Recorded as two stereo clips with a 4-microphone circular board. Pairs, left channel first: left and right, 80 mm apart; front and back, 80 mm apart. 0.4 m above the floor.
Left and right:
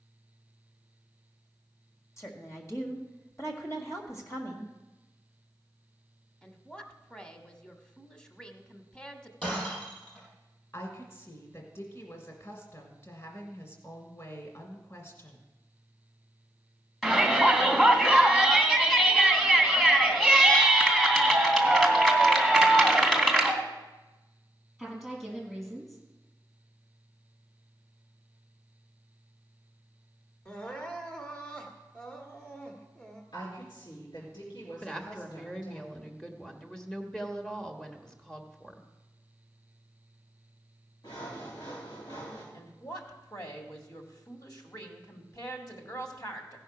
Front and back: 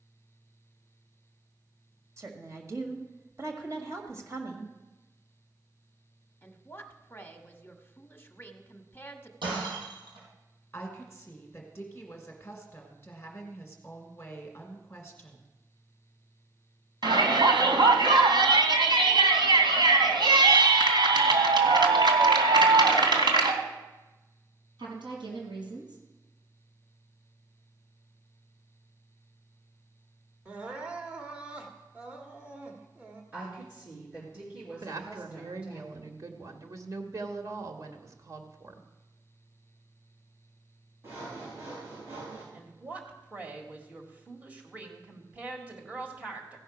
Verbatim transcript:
Certainly I do, but I could not help his coming. And what, pray, was your foolish ring compared to... I could see that Dickie was accustomed to having his own way unquestioned. Haven't I given reasons? I could see that Dickie was. But after a merry meal and a good one, there was no bill at all when it was called for. And what, pray, was your foolish ring compared to the girl's character?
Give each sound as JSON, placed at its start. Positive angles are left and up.
{"t": 2.2, "sound": "a woman speaking", "azimuth_deg": 135, "distance_m": 1.7}
{"t": 6.4, "sound": "a woman speaking", "azimuth_deg": 25, "distance_m": 1.0}
{"t": 9.4, "sound": "breaking glass", "azimuth_deg": 165, "distance_m": 5.0}
{"t": 10.7, "sound": "a woman speaking", "azimuth_deg": 60, "distance_m": 1.8}
{"t": 17.0, "sound": "a shout", "azimuth_deg": 175, "distance_m": 3.0}
{"t": 24.8, "sound": "a woman speaking", "azimuth_deg": 175, "distance_m": 4.5}
{"t": 30.4, "sound": "crying", "azimuth_deg": 135, "distance_m": 1.4}
{"t": 33.3, "sound": "a woman speaking", "azimuth_deg": 110, "distance_m": 5.0}
{"t": 34.8, "sound": "a woman speaking", "azimuth_deg": 165, "distance_m": 1.2}
{"t": 41.0, "sound": "sawing", "azimuth_deg": 125, "distance_m": 5.0}
{"t": 42.5, "sound": "a woman speaking", "azimuth_deg": 115, "distance_m": 2.0}